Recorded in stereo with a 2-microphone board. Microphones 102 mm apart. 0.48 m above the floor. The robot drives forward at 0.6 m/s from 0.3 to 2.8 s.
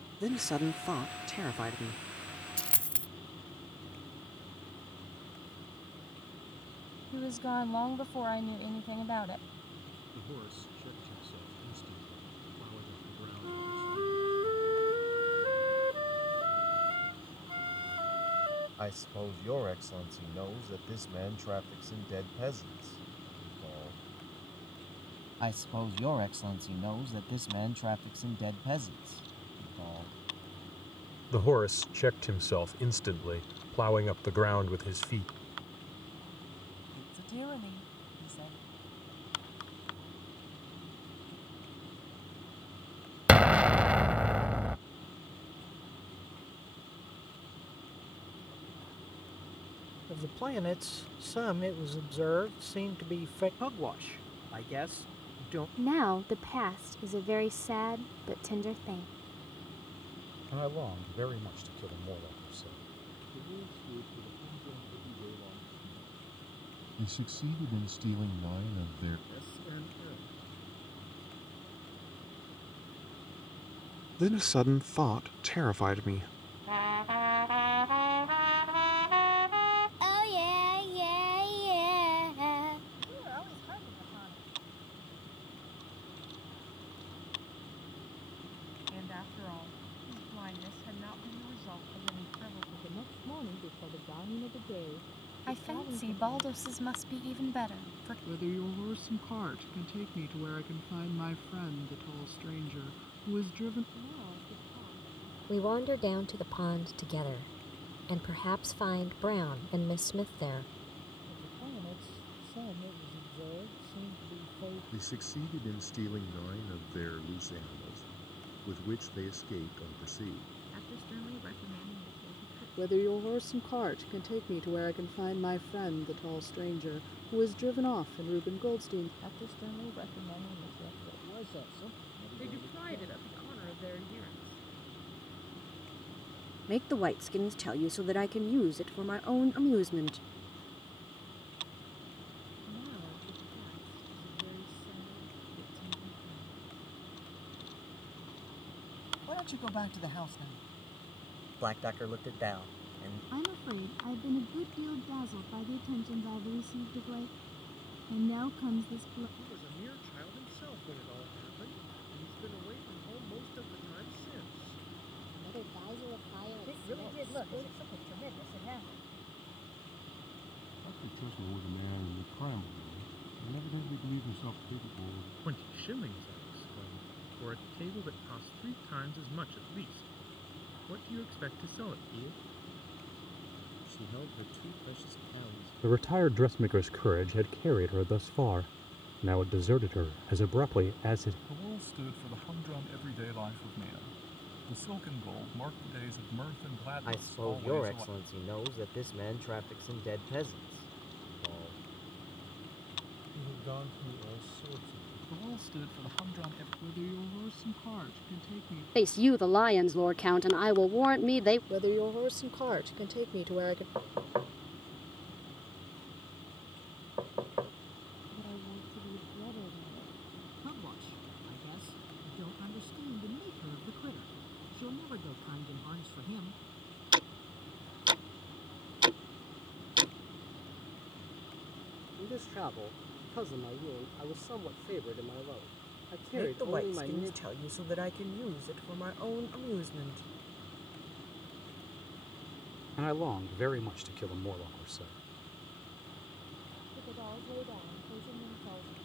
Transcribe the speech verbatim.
Then a sudden thought terrified me. He was gone long before I knew anything about it. The horse shuddered himself instantly, followed up the ground. I suppose Your Excellency knows that this man traffics in dead peasants. Well, I suppose Your Excellency knows that this man traffics in dead peasants. Well, the horse checked himself instantly, plowing up the ground with his feet. It's a tyranny, he said. Of the planets, some, it was observed, seemed to be fake hogwash, I guess. Don't. Now, the past is a very sad but tender thing. And I longed very much to kill a more like herself. They succeeded in stealing nine of their S N L. Then a sudden thought terrified me. After all, his blindness had not been the result of any trouble. The next morning, before the dawning of the day, I fancy Baldos's must be even better. For whether your horse and cart can take me to where I can find my friend, the tall stranger, who is driven. We wander down to the pond together, and perhaps find Brown and Miss Smith there. Of the planets, some, it was observed, seemed to be fake. They succeeded in stealing nine of their loose animals, with which they escaped unperceived. After sternly recommending that whether your horse and cart can take me to where I can find my friend, the tall stranger, who is driven off in Reuben Goldstein. After sternly recommending that what was that, sir? They deprived it of the honor of their adherents. Make the Whiteskins tell you so that I can use it for my own amusement. Why don't you go back to the house now? Black Doctor looked at Dal, and... I'm afraid I've been a good deal dazzled by the attentions I've received of late. And now comes this... He was a mere child himself when it all happened, and he's been away from home most of the time since. Another geyser of fire. This really did look as if something tremendous had happened. I could trust me with a man in the crime world, and evidently believed himself capable of... Twenty shillings, I exclaimed, for a table that costs three times as much at least. What do you expect to sell it for? She held her two precious pounds. The retired dressmaker's courage had carried her thus far. Now it deserted her as abruptly as it... The wall stood for the humdrum everyday life of man. The silken gold marked the days of mirth and gladness. I suppose Your Excellency knows that this man traffics in dead peasants. Well, he had gone through all sorts of... The wall stood for the humdrum every... Whether your horse and cart can take me... Face you, the lions, Lord Count, and I will warrant me they... Whether your horse and cart can take me to where I can... What I want to be better than hogwash, I guess. I don't understand the nature of the critter. She'll never go kind and harness for him. In this travel, because of my wound, I was somewhat favored in my load. I carried Make the only my Whiteskins tell you so that I can use it for my own amusement. And I longed very much to kill a Morlock or so. But the dolls lay down, placing themselves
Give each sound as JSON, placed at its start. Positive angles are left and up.
{"t": 0.2, "sound": "a man speaking", "side_deg": -5}
{"t": 2.6, "sound": "a dropped coin", "side_deg": 10}
{"t": 7.1, "sound": "a woman speaking", "side_deg": 45}
{"t": 10.1, "sound": "a man speaking", "side_deg": -80}
{"t": 13.4, "sound": "a flute", "side_deg": -65}
{"t": 18.8, "sound": "a man speaking", "side_deg": -30}
{"t": 25.4, "sound": "a man speaking", "side_deg": -70}
{"t": 31.3, "sound": "a man speaking", "side_deg": 35}
{"t": 37.0, "sound": "a woman speaking", "side_deg": 65}
{"t": 43.3, "sound": "an explosion", "side_deg": -15}
{"t": 50.1, "sound": "a man speaking", "side_deg": 0}
{"t": 53.6, "sound": "a man speaking", "side_deg": -15}
{"t": 55.8, "sound": "a woman speaking", "side_deg": -25}
{"t": 60.5, "sound": "a man speaking", "side_deg": -65}
{"t": 63.3, "sound": "a man speaking", "side_deg": -60}
{"t": 67.0, "sound": "a man speaking", "side_deg": -70}
{"t": 69.3, "sound": "a man speaking", "side_deg": 55}
{"t": 74.2, "sound": "a man speaking", "side_deg": -10}
{"t": 76.7, "sound": "a trumpet", "side_deg": -75}
{"t": 80.0, "sound": "singing", "side_deg": -80}
{"t": 83.0, "sound": "a woman speaking", "side_deg": -45}
{"t": 88.9, "sound": "a woman speaking", "side_deg": -10}
{"t": 92.7, "sound": "a woman speaking", "side_deg": 25}
{"t": 95.5, "sound": "a woman speaking", "side_deg": 0}
{"t": 98.3, "sound": "a woman speaking", "side_deg": -15}
{"t": 103.9, "sound": "a woman speaking", "side_deg": -80}
{"t": 105.5, "sound": "a woman speaking", "side_deg": 50}
{"t": 111.3, "sound": "a man speaking", "side_deg": -55}
{"t": 114.9, "sound": "a man speaking", "side_deg": 30}
{"t": 120.7, "sound": "a woman speaking", "side_deg": -10}
{"t": 122.8, "sound": "a woman speaking", "side_deg": 40}
{"t": 129.2, "sound": "a woman speaking", "side_deg": 30}
{"t": 131.0, "sound": "a man speaking", "side_deg": 55}
{"t": 132.4, "sound": "a woman speaking", "side_deg": 15}
{"t": 136.7, "sound": "a woman speaking", "side_deg": 5}
{"t": 142.7, "sound": "a woman speaking", "side_deg": -50}
{"t": 149.3, "sound": "a man speaking", "side_deg": 60}
{"t": 151.6, "sound": "a man speaking", "side_deg": -25}
{"t": 153.3, "sound": "a woman speaking", "side_deg": -50}
{"t": 159.4, "sound": "a man speaking", "side_deg": 15}
{"t": 165.3, "sound": "a woman speaking", "side_deg": -50}
{"t": 166.7, "sound": "a woman speaking", "side_deg": -25}
{"t": 170.8, "sound": "a man speaking", "side_deg": 70}
{"t": 175.4, "sound": "a man speaking", "side_deg": -15}
{"t": 182.1, "sound": "a man speaking", "side_deg": 80}
{"t": 185.8, "sound": "a man speaking", "side_deg": -40}
{"t": 191.5, "sound": "a man speaking", "side_deg": -20}
{"t": 197.1, "sound": "a man speaking", "side_deg": 15}
{"t": 203.3, "sound": "a man speaking", "side_deg": -65}
{"t": 205.3, "sound": "a man speaking", "side_deg": -10}
{"t": 206.8, "sound": "a woman speaking", "side_deg": 10}
{"t": 208.9, "sound": "a woman speaking", "side_deg": 10}
{"t": 211.7, "sound": "a woman speaking", "side_deg": -55}
{"t": 213.9, "sound": "knocking", "side_deg": -55}
{"t": 218.3, "sound": "a woman speaking", "side_deg": 75}
{"t": 220.6, "sound": "a man speaking", "side_deg": -55}
{"t": 227.1, "sound": "ticking", "side_deg": -50}
{"t": 232.2, "sound": "a man speaking", "side_deg": -30}
{"t": 236.3, "sound": "a woman speaking", "side_deg": -25}
{"t": 243.0, "sound": "a man speaking", "side_deg": -5}
{"t": 247.0, "sound": "a woman speaking", "side_deg": -80}